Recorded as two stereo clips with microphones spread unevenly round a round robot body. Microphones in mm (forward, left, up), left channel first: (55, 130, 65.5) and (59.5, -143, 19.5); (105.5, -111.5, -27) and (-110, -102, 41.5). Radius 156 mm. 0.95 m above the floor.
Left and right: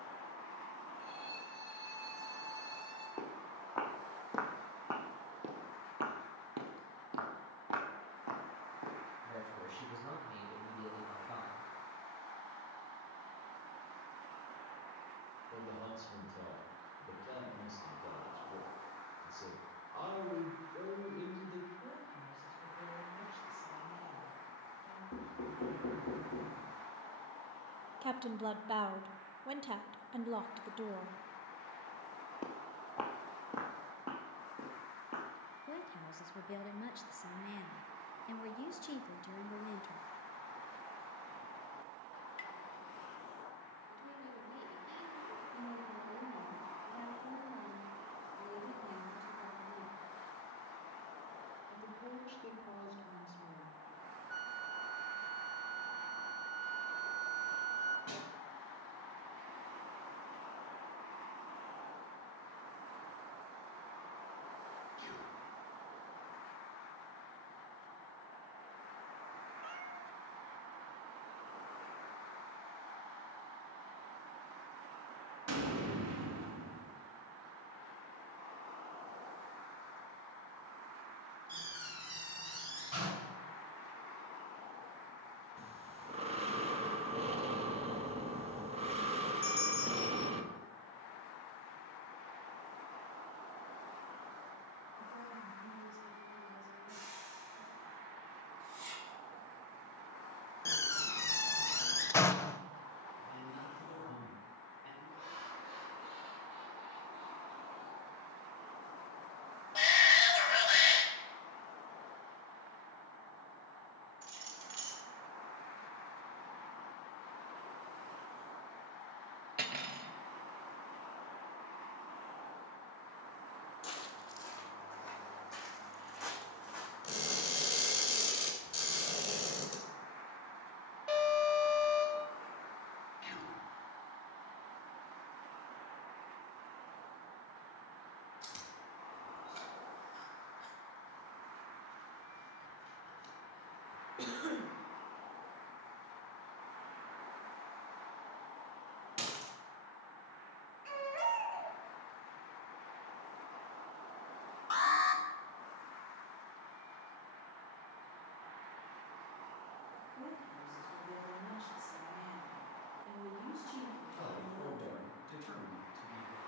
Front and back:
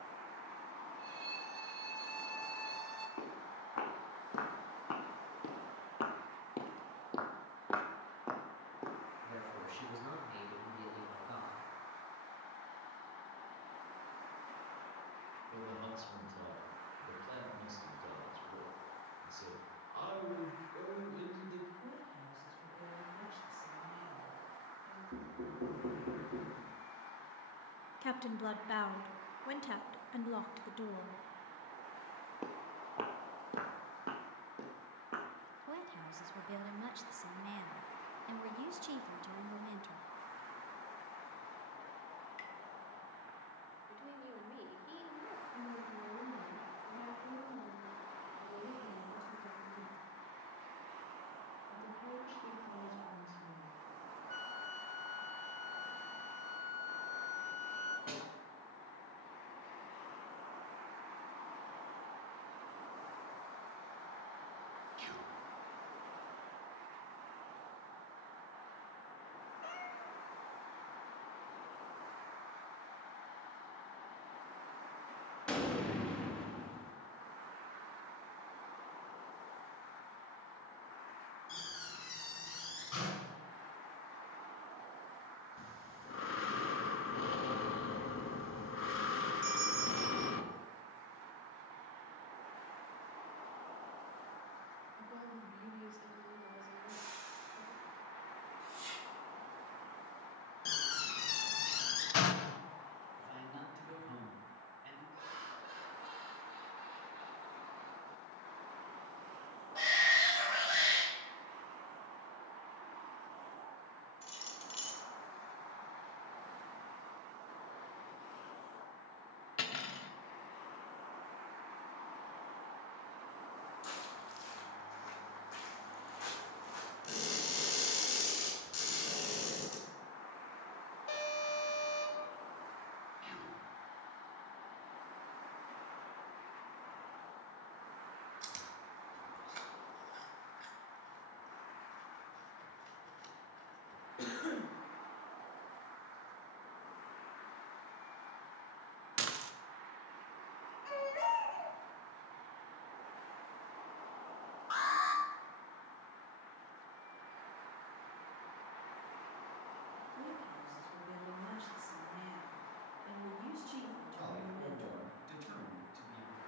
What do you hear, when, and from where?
1.0 s a violin: 160° right, 1.6 m
3.2 s footsteps: 15° left, 3.5 m; by 9.0 s 115° right, 3 m
9.2 s a man speaking: 175° right, 4 m
15.5 s a man speaking: 170° right, 3 m
21.8 s a woman speaking: 165° right, 5.5 m
25.1 s knocking: 140° left, 1.0 m
28.0 s a woman speaking: 20° right, 0.9 m
32.4 s footsteps: 125° left, 1.0 m; by 35.3 s 160° right, 3 m
35.7 s a woman speaking: 155° left, 0.5 m
42.4 s tapping: 20° left, 0.8 m
43.9 s a woman speaking: 100° right, 2 m
45.5 s a woman speaking: 10° left, 3 m
51.7 s a woman speaking: 20° left, 2.5 m
54.3 s a flute: 120° right, 2 m
58.1 s a snare drum: 135° right, 3 m
65.0 s whispering: 170° left, 0.8 m
69.6 s a cat meowing: 50° right, 0.9 m
75.5 s an explosion: 80° right, 1.8 m
81.5 s a door slam: 15° right, 6 m
85.6 s breathing: 20° right, 1.1 m
89.4 s a bell: 135° left, 0.8 m
95.0 s a woman speaking: 130° right, 3 m
96.9 s a whoosh: 150° right, 5.5 m
100.7 s a door slam: 10° left, 0.6 m
103.2 s a man speaking: 140° right, 6 m
105.1 s laughter: 160° right, 3.5 m
109.8 s a shout: 90° left, 0.9 m
114.2 s keys jangling: 70° right, 2 m
119.6 s cutlery clinking: 30° right, 1.1 m
123.8 s footsteps: 30° left, 1.8 m; by 128.0 s 5° right, 5.5 m
127.0 s crushing: 20° left, 3.5 m
131.1 s an alarm: 5° right, 3 m
133.2 s whispering: 60° left, 0.9 m
138.4 s chewing: 165° right, 1.9 m
144.2 s a cough: 20° right, 4 m
149.2 s dishes clattering: 160° right, 0.9 m
150.8 s a baby crying: 25° right, 3 m
154.7 s an alarm: 40° left, 2 m
160.2 s a woman speaking: 175° right, 2.5 m
164.1 s a man speaking: 135° right, 6 m